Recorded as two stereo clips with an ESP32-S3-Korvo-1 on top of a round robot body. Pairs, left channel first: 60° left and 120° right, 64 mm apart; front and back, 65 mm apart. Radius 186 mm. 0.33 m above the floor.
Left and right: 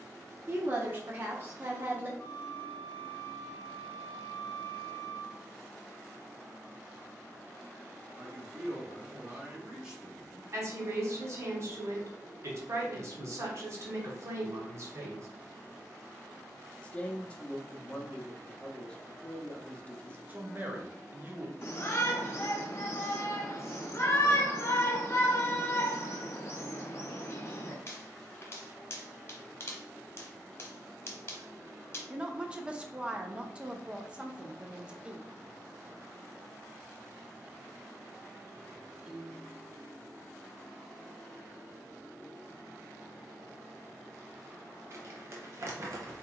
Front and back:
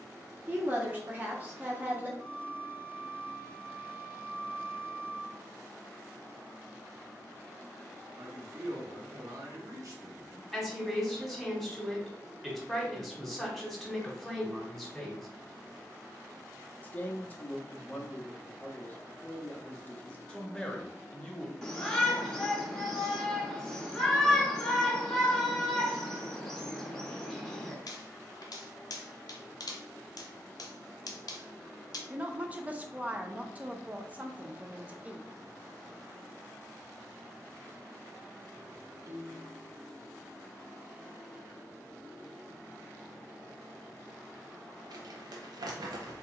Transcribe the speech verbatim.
Few mothers, perhaps, have had li- I could feel that when I reached it. As he raised his hands to it, its brightness was such as to make a flame on his face. Staying to look and wonder with the others before the others did either. So marry, and you will... God bless Miller! God bless Miller! You're not much of a squire not to have brought something for me to eat.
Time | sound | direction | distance
0.5 | a woman speaking | 140° right | 1.0 m
2.2 | a flute | 120° left | 0.5 m
8.2 | a man speaking | 170° left | 1.2 m
10.5 | a woman speaking | 90° right | 1.7 m
16.8 | a man speaking | 20° left | 0.9 m
20.3 | a man speaking | 70° right | 1.2 m
21.6 | a shout | 85° left | 1.0 m
27.9 | a pop | 10° left | 0.8 m
32.1 | a woman speaking | 160° right | 0.8 m
39.1 | a piano | 165° left | 0.9 m
44.9 | crumpling | 165° right | 0.5 m